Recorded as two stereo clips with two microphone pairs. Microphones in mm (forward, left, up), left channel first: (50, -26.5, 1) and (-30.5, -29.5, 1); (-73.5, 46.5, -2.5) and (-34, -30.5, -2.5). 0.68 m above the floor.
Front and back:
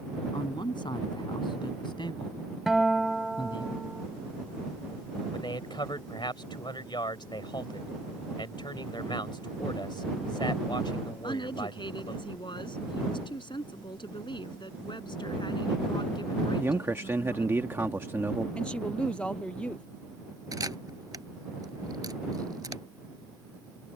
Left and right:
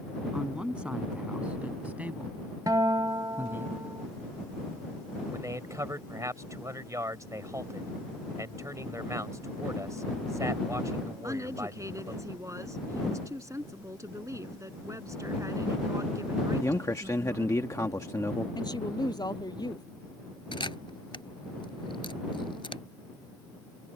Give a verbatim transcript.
On one side of the house stood the stable. Mm-hmm. When they had covered perhaps two hundred yards, they halted, and turning their mounts toward us, sat watching the warrior. Uneducated as he was, he was too sensible to believe that Webster had any God-given right. The young Christian had indeed accomplished a noble. And she will lose all her youth.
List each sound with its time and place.
0.3 s a man speaking: 15° left; by 3.7 s straight ahead
2.7 s a guitar: 90° right
5.3 s a man speaking: 10° right
11.2 s a woman speaking: 10° right
16.6 s a man speaking: 140° left
18.6 s a woman speaking: 80° left
20.5 s a camera shutter: 140° left